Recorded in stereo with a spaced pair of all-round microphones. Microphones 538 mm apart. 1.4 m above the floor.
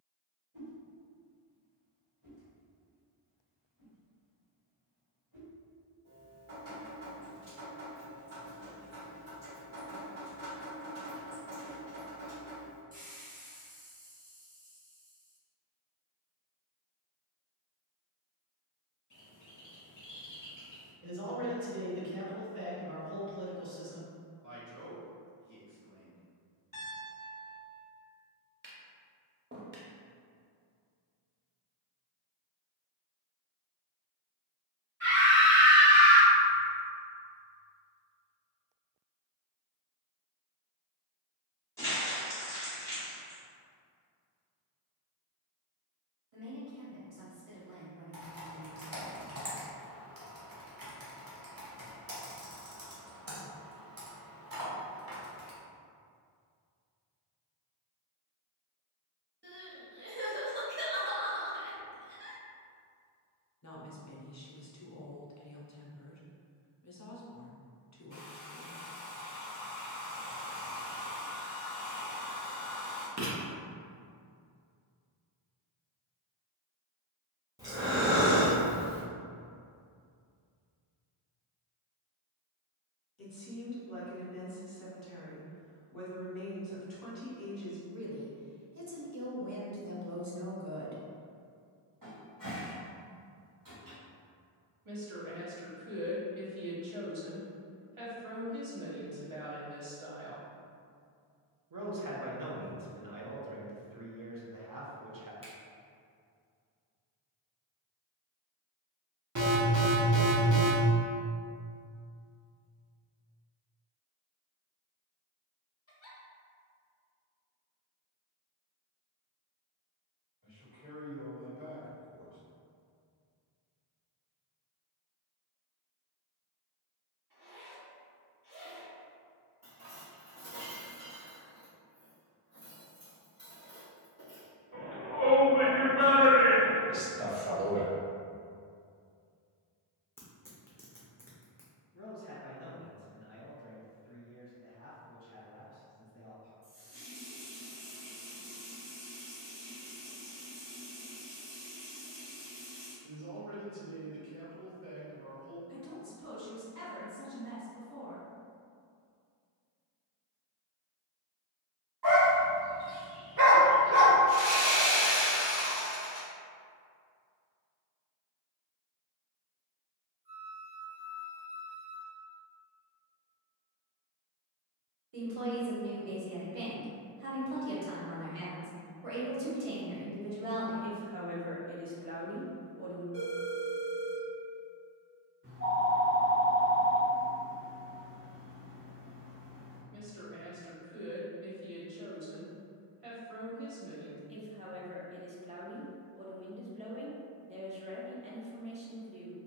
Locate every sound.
0.5 s a whoosh: 40° right (ahead or behind), 1.6 m
6.0 s dripping: 60° right (ahead or behind), 1.4 m
12.9 s a hiss: 15° right (ahead or behind), 0.5 m
19.1 s a bird: 35° left (ahead or behind), 0.7 m
21.0 s a man speaking: 75° right (ahead or behind), 1.3 m
24.4 s a man speaking: 35° right (ahead or behind), 1.0 m
26.7 s a piano: 30° right (ahead or behind), 1.5 m
28.6 s tapping: 20° right (ahead or behind), 0.5 m
35.0 s a scream: 35° right (ahead or behind), 1.8 m
41.8 s crumpling: 5° left (ahead or behind), 1.2 m
46.3 s a woman speaking: 75° right (ahead or behind), 0.7 m
48.1 s typing on a keyboard: 40° right (ahead or behind), 0.7 m
54.5 s cutlery clinking: 45° right (ahead or behind), 0.6 m
59.4 s crying: 20° right (ahead or behind), 0.8 m
63.6 s a woman speaking: 35° left (ahead or behind), 0.5 m
68.1 s a hair dryer: 55° right (ahead or behind), 1.3 m
73.2 s writing: 30° right (ahead or behind), 0.6 m
77.6 s breathing: 5° right (ahead or behind), 0.8 m
83.2 s a woman speaking: 40° left (ahead or behind), 1.0 m
87.9 s a woman speaking: 35° right (ahead or behind), 0.6 m
92.0 s a cupboard door: 40° right (ahead or behind), 1.0 m
94.8 s a woman speaking: 60° right (ahead or behind), 0.9 m
101.7 s a man speaking: 40° right (ahead or behind), 0.6 m
105.4 s a finger snap: 10° right (ahead or behind), 0.7 m
109.3 s an alarm: 35° right (ahead or behind), 0.7 m
115.9 s a giggle: 25° left (ahead or behind), 0.6 m
120.4 s a man speaking: 40° right (ahead or behind), 1.6 m
127.3 s a zipper: 45° right (ahead or behind), 2.0 m
129.6 s dishes clattering: 30° right (ahead or behind), 1.1 m
134.7 s a shout: 45° right (ahead or behind), 1.8 m
136.9 s a man speaking: 80° right, 1.3 m
140.2 s tearing paper: 5° left (ahead or behind), 0.6 m
141.9 s a man speaking: 25° left (ahead or behind), 1.3 m
146.6 s a running tap: 75° right (ahead or behind), 1.3 m
153.0 s a man speaking: 80° right, 1.3 m
155.7 s a woman speaking: 35° left (ahead or behind), 1.4 m
162.0 s a dog barking: 40° right (ahead or behind), 1.4 m
164.3 s sawing: 25° left (ahead or behind), 0.8 m
170.2 s a flute: 10° right (ahead or behind), 0.7 m
175.1 s a woman speaking: 75° right (ahead or behind), 0.8 m
180.8 s a woman speaking: 15° right (ahead or behind), 0.6 m
183.1 s a phone ringing: 70° right (ahead or behind), 1.1 m
185.4 s a phone ringing: 25° right (ahead or behind), 1.6 m
189.9 s a woman speaking: 75° right (ahead or behind), 0.9 m
194.3 s a woman speaking: 15° right (ahead or behind), 0.5 m